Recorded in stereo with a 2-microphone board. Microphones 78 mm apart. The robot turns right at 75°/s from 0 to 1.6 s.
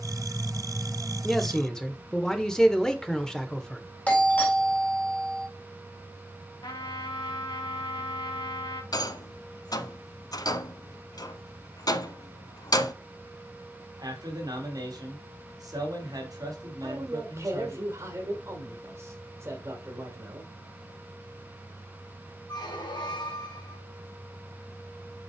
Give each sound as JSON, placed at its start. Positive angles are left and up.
{"t": 1.2, "sound": "a man speaking", "side_deg": 0, "distance_m": 0.8}
{"t": 4.1, "sound": "a doorbell", "side_deg": 20, "distance_m": 1.8}
{"t": 6.6, "sound": "a trumpet", "side_deg": 60, "distance_m": 1.8}
{"t": 8.9, "sound": "a rattle", "side_deg": 55, "distance_m": 0.8}
{"t": 14.0, "sound": "a man speaking", "side_deg": -55, "distance_m": 2.5}
{"t": 16.8, "sound": "a man speaking", "side_deg": -35, "distance_m": 1.6}
{"t": 22.5, "sound": "a squeak", "side_deg": 70, "distance_m": 1.5}